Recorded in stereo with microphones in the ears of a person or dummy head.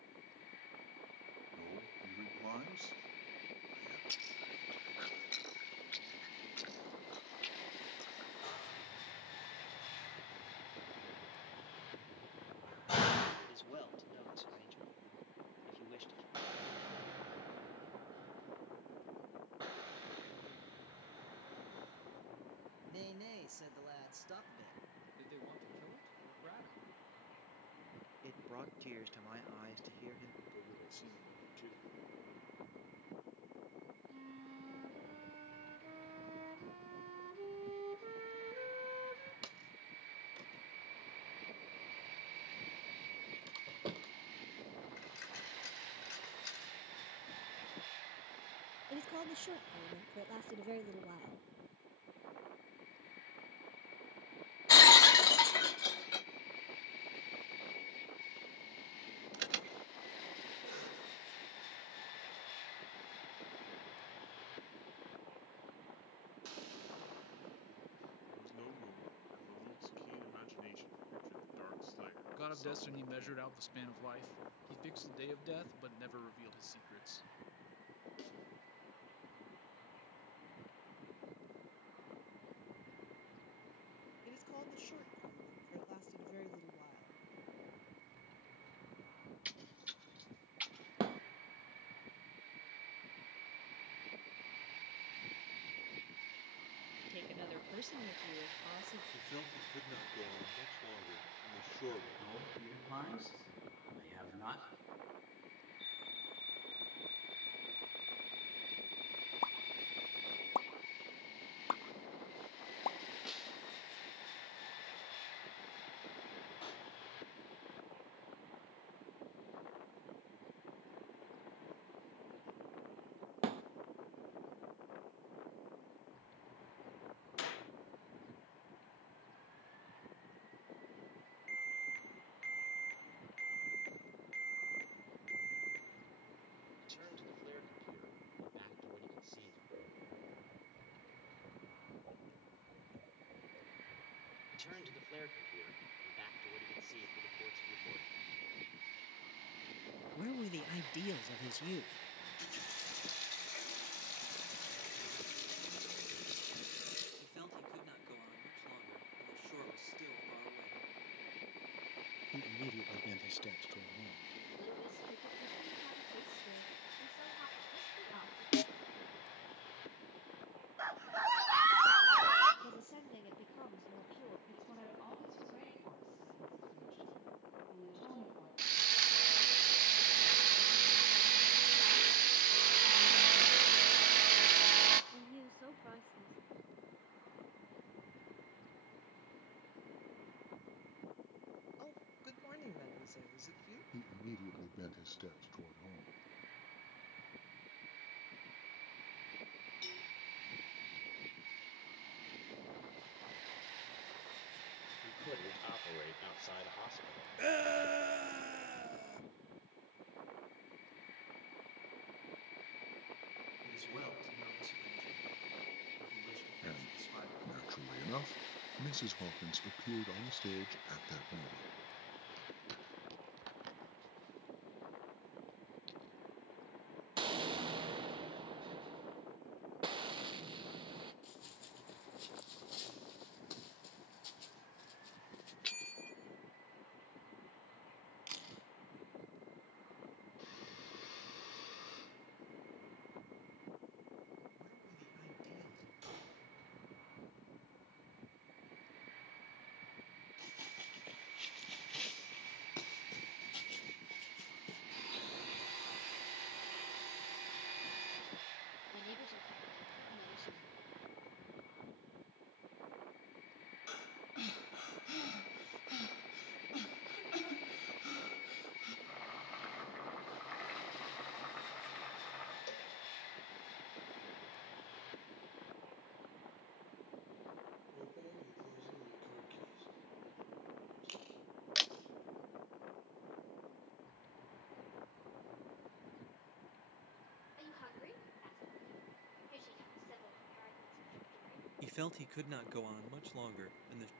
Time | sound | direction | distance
1.6 | a man speaking | 55° right (ahead or behind) | 2.5 m
4.1 | chewing | 15° left (ahead or behind) | 4 m
8.4 | a door slam | 35° left (ahead or behind) | 4.5 m
13.4 | a man speaking | 35° left (ahead or behind) | 2.5 m
16.3 | an explosion | 20° right (ahead or behind) | 3.5 m
22.9 | a man speaking | 70° right (ahead or behind) | 1.2 m
25.2 | a man speaking | 55° right (ahead or behind) | 2 m
28.2 | a man speaking | 20° right (ahead or behind) | 0.7 m
30.4 | a man speaking | 85° left | 3.5 m
34.1 | a flute | 35° right (ahead or behind) | 1.9 m
39.4 | a sliding door | 25° right (ahead or behind) | 1.2 m
45.0 | a dropped coin | 60° left (ahead or behind) | 5 m
48.9 | a woman speaking | 25° right (ahead or behind) | 0.5 m
54.7 | breaking glass | 20° left (ahead or behind) | 0.8 m
59.3 | an alarm | 65° right (ahead or behind) | 1.5 m
60.6 | a cough | 65° right (ahead or behind) | 5.5 m
66.5 | an explosion | 85° right | 2.5 m
68.3 | a man speaking | 80° left | 1.5 m
72.4 | a man speaking | 75° left (ahead or behind) | 0.6 m
78.2 | a snare drum | 75° left (ahead or behind) | 1.9 m
84.2 | a woman speaking | 45° left (ahead or behind) | 0.9 m
89.5 | a splash | 10° right (ahead or behind) | 2 m
91.0 | a thud | 25° right (ahead or behind) | 0.6 m
97.1 | a woman speaking | 50° right (ahead or behind) | 1.8 m
99.1 | a man speaking | 30° left (ahead or behind) | 3.5 m
102.2 | a man speaking | 5° right (ahead or behind) | 9.5 m
105.8 | a fire alarm | 20° right (ahead or behind) | 7 m
109.4 | a pop | 25° left (ahead or behind) | 0.6 m
113.2 | a snare drum | 5° right (ahead or behind) | 1.5 m
116.6 | a pop | 30° left (ahead or behind) | 1.3 m
123.4 | a thud | 30° right (ahead or behind) | 0.6 m
127.4 | a gunshot | 65° left (ahead or behind) | 0.6 m
131.5 | an alarm | 5° left (ahead or behind) | 5 m
136.8 | a man speaking | 30° right (ahead or behind) | 3.5 m
139.7 | scissors | 30° right (ahead or behind) | 2.5 m
144.5 | a man speaking | 5° right (ahead or behind) | 3.5 m
150.2 | a man speaking | 40° left (ahead or behind) | 0.5 m
152.2 | a running tap | 50° left (ahead or behind) | 5 m
157.2 | a man speaking | 85° right | 3.5 m
162.3 | a man speaking | 35° left (ahead or behind) | 0.9 m
164.6 | a woman speaking | 75° left (ahead or behind) | 2 m
168.5 | a snare drum | 55° left (ahead or behind) | 0.5 m
170.8 | a scream | 10° right (ahead or behind) | 1.2 m
172.6 | a woman speaking | 35° left (ahead or behind) | 1.0 m
174.5 | a woman speaking | 10° left (ahead or behind) | 9.5 m
178.6 | sawing | 50° right (ahead or behind) | 1.1 m
185.1 | a woman speaking | 5° right (ahead or behind) | 0.5 m
191.8 | a woman speaking | 15° left (ahead or behind) | 1.4 m
193.9 | a man speaking | 25° left (ahead or behind) | 0.7 m
199.8 | a cowbell | 65° left (ahead or behind) | 3.5 m
205.0 | a man speaking | 25° left (ahead or behind) | 3 m
207.4 | a shout | 40° right (ahead or behind) | 0.8 m
213.6 | a man speaking | 65° right (ahead or behind) | 8 m
216.6 | a man speaking | 20° left (ahead or behind) | 0.8 m
222.3 | footsteps | 55° right (ahead or behind) | 2.5 m
227.2 | an explosion | 25° right (ahead or behind) | 0.8 m
231.2 | running footsteps | 40° left (ahead or behind) | 1.7 m
235.6 | a bell | 5° left (ahead or behind) | 1.7 m
238.3 | a camera shutter | 35° right (ahead or behind) | 2.5 m
240.4 | breathing | 70° left (ahead or behind) | 2 m
244.6 | a man speaking | 80° right | 6 m
246.0 | a gunshot | 30° right (ahead or behind) | 4.5 m
250.4 | running footsteps | 10° right (ahead or behind) | 2.5 m
254.9 | a blender | 80° right | 8.5 m
258.9 | a woman speaking | 70° left (ahead or behind) | 3 m
263.9 | breathing | 80° left | 4 m
269.1 | chopping | 5° left (ahead or behind) | 7 m
272.7 | a cowbell | 60° left (ahead or behind) | 1.3 m
277.9 | keys jangling | 25° right (ahead or behind) | 3.5 m
281.8 | a camera shutter | 5° right (ahead or behind) | 0.7 m
287.6 | a woman speaking | 20° left (ahead or behind) | 5.5 m
291.8 | a man speaking | 50° right (ahead or behind) | 0.5 m